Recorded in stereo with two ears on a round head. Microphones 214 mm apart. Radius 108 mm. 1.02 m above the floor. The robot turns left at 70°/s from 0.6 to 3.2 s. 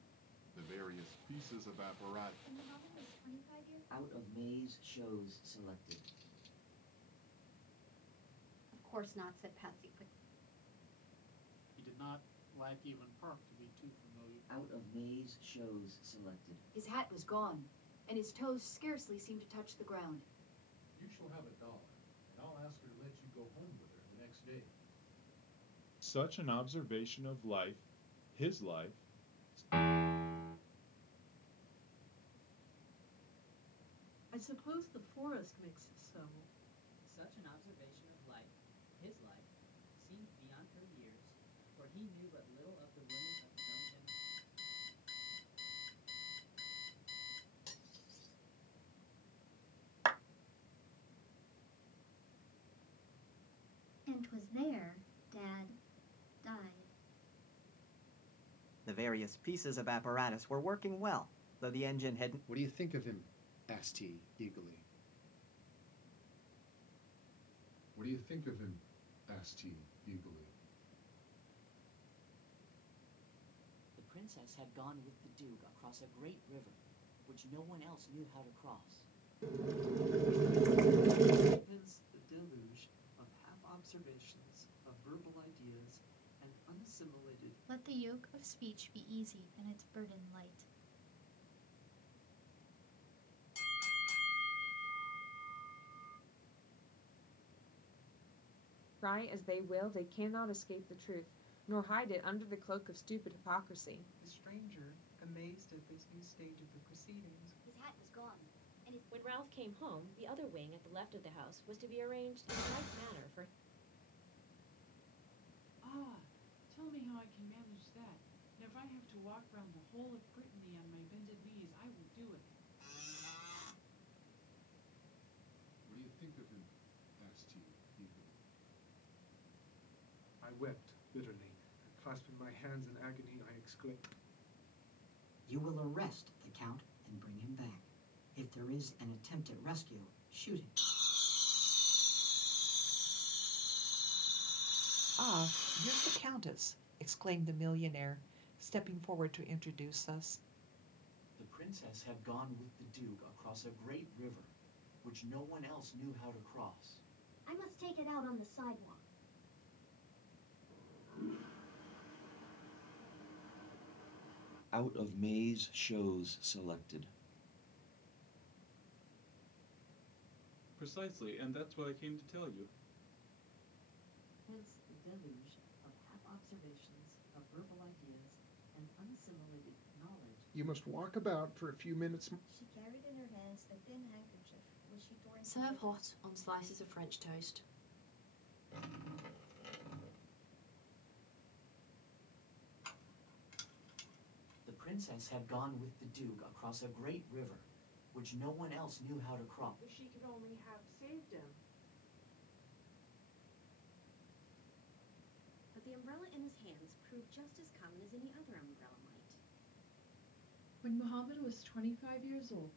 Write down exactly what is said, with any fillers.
The various pieces of apparatus. And the album is twenty-five years out of May's shows selected. Of course not, said Patsy quickly. He did not like even Park to be too familiar. Out of May's shows selected. His hat was gone, and his toes scarcely seemed to touch the ground. You shall have a dollar, and I'll ask her to let you go home with her the next day. Such an observation of life, his life, I suppose the forest makes it so. Such an observation of life, his life, seemed beyond her years, for he knew but little of the women of his own generation. And 'twas there Dad died. The various pieces of apparatus were working well, though the engine hadn't... What do you think of him? Asked he eagerly. What do you think of him? Asked he eagerly. The princess had gone with the Duke across a great river, which no one else knew how to cross. Hence the deluge of half-observations, of verbal ideas, and unassimilated... Let the yoke of speech be easy and its burden light. Try as they will, they cannot escape the truth, nor hide it under the cloak of stupid hypocrisy. The stranger, amazed at this new stage of the proceedings... His hat was gone. And his... When Ralph came home, the other wing at the left of the house was to be arranged in the right manner for... Ah, tell me how I can manage that. And if I have to walk round the whole of Brittany on my bended knees, I will do it. What do you think of him? Asked he eagerly. I wept bitterly, and clasping my hands in agony, I exclaimed, You will arrest the Count and bring him back. If there is an attempt at rescue, shoot him. Ah, here's the Countess, exclaimed the millionaire, stepping forward to introduce us. The princess had gone with the Duke across a great river, which no one else knew how to cross. I must take it out on the sidewalk. Out of May's shows selected. Precisely, and that's what I came to tell you. Hence the deluge of half-observations, of verbal ideas, and unassimilated knowledge. You must walk about for a few minutes. She carried in her hands a thin handkerchief, which she tore into... Serve hot on slices of French toast. The princess had gone with the Duke across a great river, which no one else knew how to cross. If she could only have saved him. But the umbrella in his hands proved just as common as any other umbrella might. When Muhammad was twenty-five years old,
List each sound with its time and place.
0.6 s a man speaking: 5° right (ahead or behind), 0.7 m; by 2.3 s 20° right (ahead or behind), 0.7 m
2.4 s a woman speaking: 120° left, 3 m; by 3.8 s 70° left, 3 m
3.9 s a man speaking: 60° left (ahead or behind), 1.5 m
5.9 s a crack: 60° left (ahead or behind), 4 m
8.7 s a woman speaking: 10° right (ahead or behind), 1.1 m
11.8 s a man speaking: 75° left (ahead or behind), 1.7 m
14.5 s a man speaking: 55° left (ahead or behind), 1.4 m
16.7 s a woman speaking: 80° left, 3 m
20.9 s a man speaking: 65° left (ahead or behind), 1.9 m
26.0 s a man speaking: 25° left (ahead or behind), 0.6 m
29.7 s a piano: 85° left, 2 m
34.3 s a woman speaking: 85° left, 3 m
37.1 s a man speaking: 65° left (ahead or behind), 4.5 m
43.1 s an alarm clock: 80° left, 4 m
47.7 s cutlery clinking: 70° left (ahead or behind), 2.5 m
50.0 s a clap: 15° right (ahead or behind), 0.9 m
54.1 s a woman speaking: 50° left (ahead or behind), 2.5 m
58.9 s a man speaking: 10° left (ahead or behind), 0.5 m
62.5 s a man speaking: 30° left (ahead or behind), 0.7 m
68.0 s a man speaking: 70° left (ahead or behind), 3.5 m
74.0 s a man speaking: 25° right (ahead or behind), 0.8 m
79.4 s boiling: 15° right (ahead or behind), 1.0 m
81.7 s a man speaking: 65° left (ahead or behind), 2 m
87.7 s a woman speaking: 55° right (ahead or behind), 0.6 m
93.5 s a bell: 60° left (ahead or behind), 1.6 m
99.0 s a woman speaking: 20° left (ahead or behind), 0.6 m
104.2 s a woman speaking: 75° left (ahead or behind), 3.5 m
107.7 s a woman speaking: 65° left (ahead or behind), 2 m
109.1 s a woman speaking: 30° right (ahead or behind), 0.7 m
112.5 s an explosion: 45° left (ahead or behind), 1.6 m
115.8 s a woman speaking: 65° left (ahead or behind), 1.4 m
122.8 s a squeak: 30° left (ahead or behind), 1.0 m
125.9 s a man speaking: 75° left (ahead or behind), 4 m
130.4 s a man speaking: 50° left (ahead or behind), 1.2 m
134.0 s snoring: 35° left (ahead or behind), 0.6 m
135.5 s a man speaking: 65° left (ahead or behind), 3.5 m
140.8 s laughter: 60° left (ahead or behind), 1.3 m
145.2 s a woman speaking: 25° right (ahead or behind), 0.5 m
151.4 s a man speaking: 60° left (ahead or behind), 2 m
157.5 s a woman speaking: 75° left (ahead or behind), 3.5 m
160.7 s a toilet flushing: 70° left (ahead or behind), 3 m
164.7 s a man speaking: 30° left (ahead or behind), 0.7 m
170.8 s a man speaking: 45° left (ahead or behind), 1.4 m
174.5 s a man speaking: 80° left, 3.5 m
180.5 s a man speaking: centre (ahead or behind), 0.6 m
182.5 s a woman speaking: 80° left, 4 m
185.4 s a woman speaking: 75° left (ahead or behind), 1.4 m
188.7 s dripping: 80° left, 3 m
192.8 s keys jangling: 65° left (ahead or behind), 2.5 m
194.7 s a man speaking: 65° left (ahead or behind), 2 m
199.8 s a woman speaking: 55° left (ahead or behind), 3 m
205.7 s a woman speaking: 50° left (ahead or behind), 1.7 m
210.8 s a woman speaking: 55° left (ahead or behind), 2.5 m